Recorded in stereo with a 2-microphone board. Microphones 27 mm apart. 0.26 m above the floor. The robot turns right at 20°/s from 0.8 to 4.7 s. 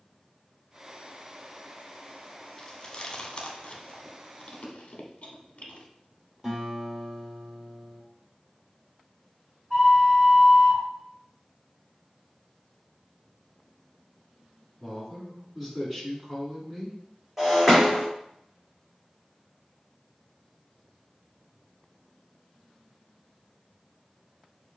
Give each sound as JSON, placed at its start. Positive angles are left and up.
{"t": 2.6, "sound": "chewing", "side_deg": 20, "distance_m": 0.7}
{"t": 6.4, "sound": "a guitar", "side_deg": -20, "distance_m": 2.0}
{"t": 9.7, "sound": "a flute", "side_deg": -5, "distance_m": 1.9}
{"t": 14.8, "sound": "a man speaking", "side_deg": -15, "distance_m": 2.0}
{"t": 17.4, "sound": "breaking glass", "side_deg": -15, "distance_m": 2.5}